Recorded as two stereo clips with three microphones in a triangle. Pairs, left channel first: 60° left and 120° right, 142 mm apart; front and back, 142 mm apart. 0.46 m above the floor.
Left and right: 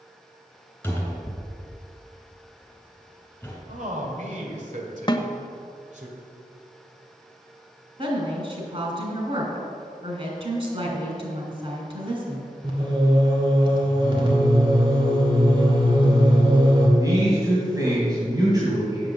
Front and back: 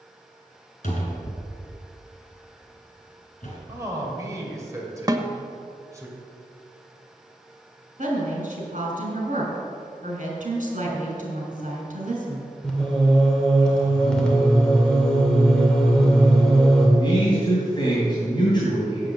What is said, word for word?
Ah, me, said Teddy. To Suddenly she paused in her work, her head turned slightly to one side to listen. These two things mutually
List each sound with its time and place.
0.8 s a cupboard door: 15° right, 3 m
3.7 s a man speaking: 115° right, 2 m
5.1 s a snare drum: 115° left, 0.7 m
8.0 s a woman speaking: 165° right, 3 m
12.6 s singing: 80° right, 1.9 m
17.0 s a man speaking: 55° right, 2.5 m